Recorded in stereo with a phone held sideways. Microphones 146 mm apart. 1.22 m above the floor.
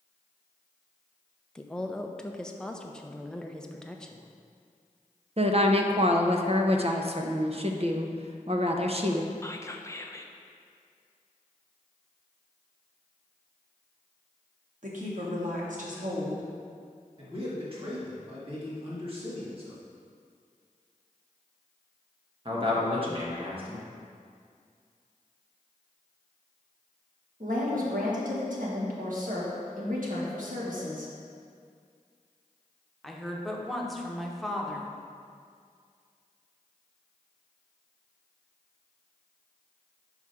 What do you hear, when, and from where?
1.6 s a woman speaking: 5° left (ahead or behind), 0.5 m
5.4 s a woman speaking: 45° right (ahead or behind), 0.6 m
9.4 s whispering: 20° left (ahead or behind), 0.6 m
14.8 s a woman speaking: 65° right (ahead or behind), 1.4 m
17.2 s a man speaking: 40° right (ahead or behind), 1.7 m
22.4 s a man speaking: 40° right (ahead or behind), 1.4 m
27.4 s a woman speaking: 70° right (ahead or behind), 1.5 m
33.0 s a woman speaking: centre (ahead or behind), 0.8 m